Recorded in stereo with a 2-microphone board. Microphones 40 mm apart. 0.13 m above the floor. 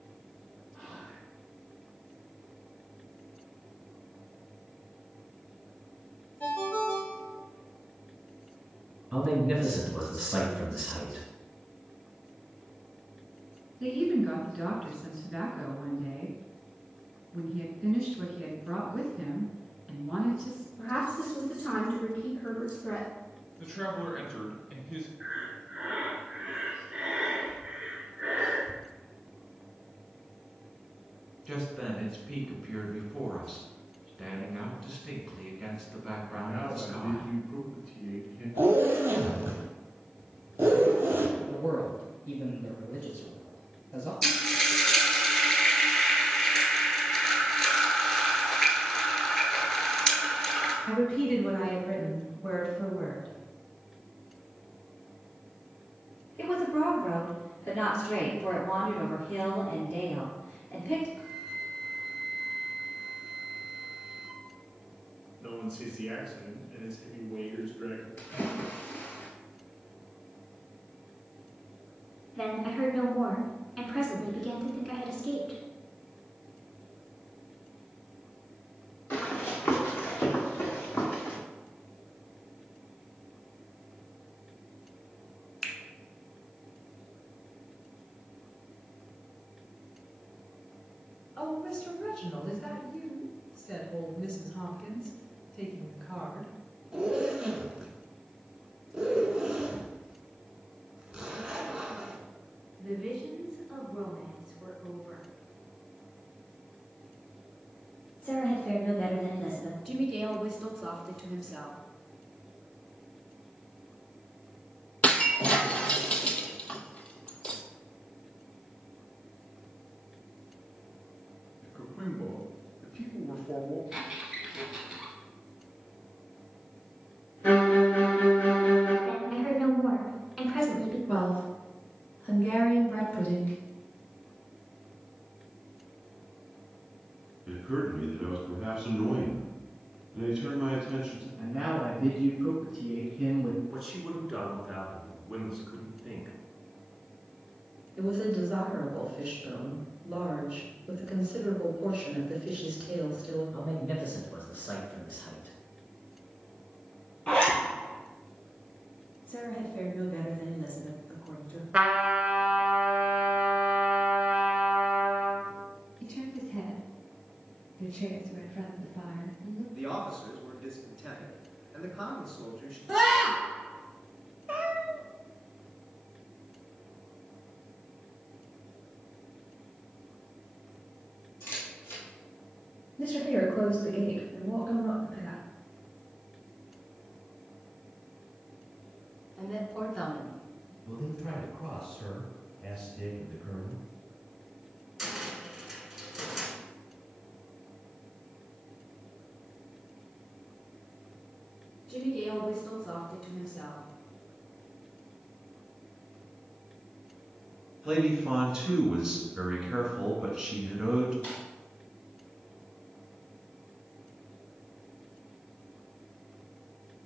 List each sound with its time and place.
0.7 s whispering: 35° left (ahead or behind), 1.9 m
6.4 s a ringtone: 50° left (ahead or behind), 1.5 m
9.1 s a man speaking: 10° right (ahead or behind), 1.3 m
13.8 s a woman speaking: 5° left (ahead or behind), 1.6 m
20.8 s a woman speaking: 40° left (ahead or behind), 1.6 m
23.6 s a man speaking: 15° left (ahead or behind), 1.2 m
25.2 s breathing: 20° right (ahead or behind), 1.0 m
31.5 s a man speaking: 10° left (ahead or behind), 1.4 m
36.3 s a man speaking: 20° left (ahead or behind), 1.5 m
38.6 s a zipper: 75° right (ahead or behind), 0.8 m
41.4 s a man speaking: 40° left (ahead or behind), 2 m
44.2 s frying: 15° left (ahead or behind), 0.7 m
50.9 s a woman speaking: 30° left (ahead or behind), 2 m
56.4 s a woman speaking: 55° left (ahead or behind), 2.5 m
61.2 s a flute: 5° left (ahead or behind), 0.7 m
65.4 s a man speaking: 10° left (ahead or behind), 1.6 m
68.2 s a splash: 55° left (ahead or behind), 1.1 m
72.4 s a woman speaking: 5° left (ahead or behind), 1.3 m
79.1 s running footsteps: 60° left (ahead or behind), 1.5 m; by 81.4 s 70° left (ahead or behind), 2.5 m
85.6 s a finger snap: 10° left (ahead or behind), 0.8 m
91.4 s a woman speaking: 15° left (ahead or behind), 1.3 m
96.9 s a zipper: 20° right (ahead or behind), 0.7 m
102.8 s a woman speaking: 10° left (ahead or behind), 1.2 m
108.2 s a woman speaking: 35° left (ahead or behind), 1.8 m
109.8 s a woman speaking: centre (ahead or behind), 1.2 m
115.0 s breaking glass: 35° left (ahead or behind), 0.5 m
121.6 s a man speaking: 20° left (ahead or behind), 1.1 m
123.9 s a squeak: 10° right (ahead or behind), 1.4 m
127.4 s a violin: 45° left (ahead or behind), 1.4 m
129.0 s a woman speaking: 5° left (ahead or behind), 1.1 m
131.1 s a woman speaking: 50° left (ahead or behind), 1.7 m
137.5 s a man speaking: 15° right (ahead or behind), 1.4 m
141.4 s a man speaking: 5° right (ahead or behind), 1.4 m
143.7 s a man speaking: 5° left (ahead or behind), 1.3 m
148.0 s a woman speaking: 5° right (ahead or behind), 1.4 m
153.5 s a man speaking: 45° left (ahead or behind), 1.5 m
157.3 s a zipper: 35° left (ahead or behind), 2.5 m
159.3 s a woman speaking: 40° left (ahead or behind), 1.5 m
161.7 s a trumpet: 30° right (ahead or behind), 0.8 m
166.0 s a woman speaking: 30° left (ahead or behind), 1.9 m
169.8 s a man speaking: 5° left (ahead or behind), 1.1 m
172.9 s a scream: 5° left (ahead or behind), 1.7 m
174.5 s a cat meowing: 30° right (ahead or behind), 0.9 m
181.4 s a camera shutter: 70° left (ahead or behind), 1.5 m
183.0 s a woman speaking: 40° left (ahead or behind), 1.5 m
189.4 s a woman speaking: 15° left (ahead or behind), 1.1 m
190.8 s a man speaking: 15° left (ahead or behind), 2 m
195.0 s a cupboard door: 5° right (ahead or behind), 1.0 m
201.9 s a woman speaking: 15° left (ahead or behind), 1.1 m
207.8 s a man speaking: 20° right (ahead or behind), 1.1 m
211.2 s a snare drum: 40° left (ahead or behind), 2.0 m